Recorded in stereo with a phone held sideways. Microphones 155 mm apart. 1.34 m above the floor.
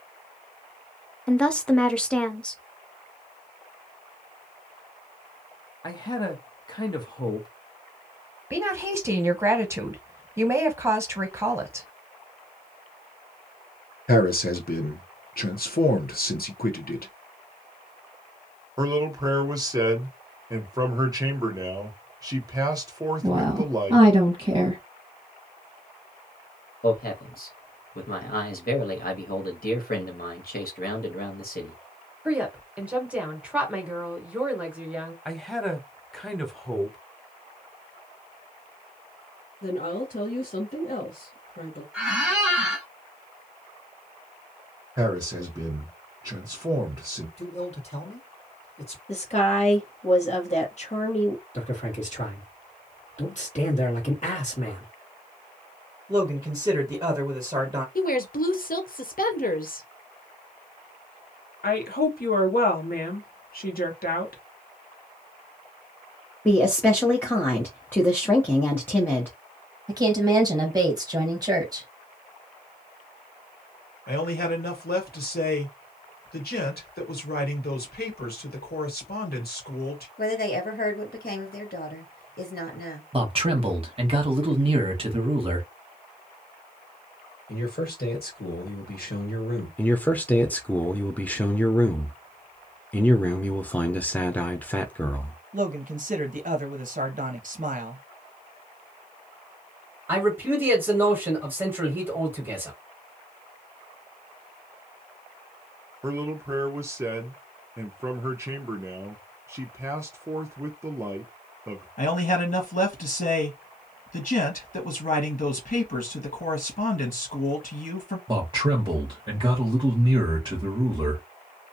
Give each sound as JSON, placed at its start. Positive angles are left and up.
{"t": 1.3, "sound": "a woman speaking", "side_deg": 5, "distance_m": 0.5}
{"t": 5.8, "sound": "a man speaking", "side_deg": 25, "distance_m": 1.0}
{"t": 8.5, "sound": "a woman speaking", "side_deg": -15, "distance_m": 0.8}
{"t": 14.1, "sound": "a man speaking", "side_deg": 75, "distance_m": 0.8}
{"t": 18.8, "sound": "a man speaking", "side_deg": -25, "distance_m": 0.9}
{"t": 23.2, "sound": "a woman speaking", "side_deg": -40, "distance_m": 1.3}
{"t": 26.8, "sound": "a man speaking", "side_deg": 70, "distance_m": 1.1}
{"t": 32.2, "sound": "a woman speaking", "side_deg": -10, "distance_m": 1.1}
{"t": 35.2, "sound": "a man speaking", "side_deg": 0, "distance_m": 0.7}
{"t": 39.6, "sound": "a woman speaking", "side_deg": 55, "distance_m": 0.9}
{"t": 41.9, "sound": "a squeak", "side_deg": -5, "distance_m": 1.5}
{"t": 45.0, "sound": "a man speaking", "side_deg": -30, "distance_m": 1.0}
{"t": 47.4, "sound": "a man speaking", "side_deg": 45, "distance_m": 1.7}
{"t": 49.1, "sound": "a woman speaking", "side_deg": 45, "distance_m": 1.0}
{"t": 51.5, "sound": "a man speaking", "side_deg": 50, "distance_m": 1.6}
{"t": 56.1, "sound": "a man speaking", "side_deg": -25, "distance_m": 1.2}
{"t": 58.0, "sound": "a woman speaking", "side_deg": 65, "distance_m": 0.7}
{"t": 61.6, "sound": "a woman speaking", "side_deg": 70, "distance_m": 0.8}
{"t": 66.5, "sound": "a woman speaking", "side_deg": 15, "distance_m": 0.8}
{"t": 69.9, "sound": "a woman speaking", "side_deg": -25, "distance_m": 1.2}
{"t": 74.1, "sound": "a man speaking", "side_deg": 85, "distance_m": 1.3}
{"t": 80.2, "sound": "a woman speaking", "side_deg": 80, "distance_m": 1.3}
{"t": 83.1, "sound": "a man speaking", "side_deg": -35, "distance_m": 1.0}
{"t": 87.5, "sound": "a man speaking", "side_deg": 80, "distance_m": 1.4}
{"t": 89.8, "sound": "a man speaking", "side_deg": 10, "distance_m": 0.5}
{"t": 95.5, "sound": "a man speaking", "side_deg": -55, "distance_m": 0.7}
{"t": 100.1, "sound": "a man speaking", "side_deg": -10, "distance_m": 1.2}
{"t": 106.0, "sound": "a man speaking", "side_deg": -15, "distance_m": 0.5}
{"t": 112.0, "sound": "a man speaking", "side_deg": 60, "distance_m": 1.0}
{"t": 118.3, "sound": "a man speaking", "side_deg": -30, "distance_m": 0.9}